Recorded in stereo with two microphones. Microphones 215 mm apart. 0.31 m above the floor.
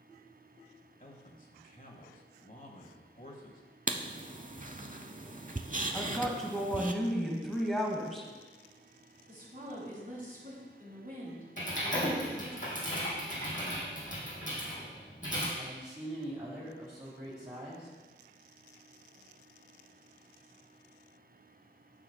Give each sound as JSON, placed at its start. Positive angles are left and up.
{"t": 1.0, "sound": "a man speaking", "side_deg": 40, "distance_m": 1.2}
{"t": 3.9, "sound": "writing", "side_deg": -40, "distance_m": 0.5}
{"t": 5.9, "sound": "a woman speaking", "side_deg": 0, "distance_m": 1.6}
{"t": 9.3, "sound": "a woman speaking", "side_deg": -45, "distance_m": 3.5}
{"t": 11.6, "sound": "typing on a keyboard", "side_deg": 40, "distance_m": 3.5}
{"t": 15.6, "sound": "a man speaking", "side_deg": -30, "distance_m": 1.9}